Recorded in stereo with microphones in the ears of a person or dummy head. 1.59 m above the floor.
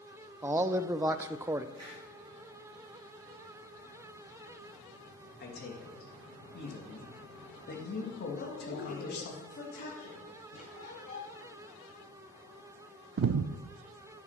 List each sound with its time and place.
0.4 s a man speaking: 15° right (ahead or behind), 0.6 m
1.8 s a hiss: 30° right (ahead or behind), 6.5 m
5.4 s a man speaking: 50° left (ahead or behind), 2.5 m
8.3 s a woman speaking: 50° left (ahead or behind), 3 m
10.5 s a squeak: 40° left (ahead or behind), 3.5 m
13.2 s breathing: 70° right (ahead or behind), 0.5 m